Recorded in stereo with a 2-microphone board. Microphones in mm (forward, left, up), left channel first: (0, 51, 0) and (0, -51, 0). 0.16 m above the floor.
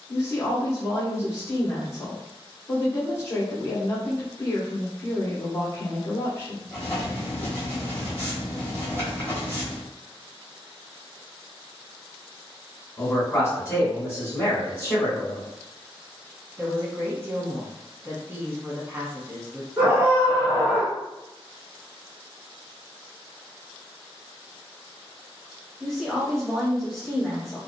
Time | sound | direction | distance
0.1 | a woman speaking | 30° left (ahead or behind) | 1.2 m
6.7 | writing | 15° left (ahead or behind) | 1.1 m
13.0 | a man speaking | 25° left (ahead or behind) | 1.6 m
16.6 | a woman speaking | 25° right (ahead or behind) | 1.0 m
19.8 | a scream | 30° right (ahead or behind) | 1.5 m
25.8 | a woman speaking | centre (ahead or behind) | 1.4 m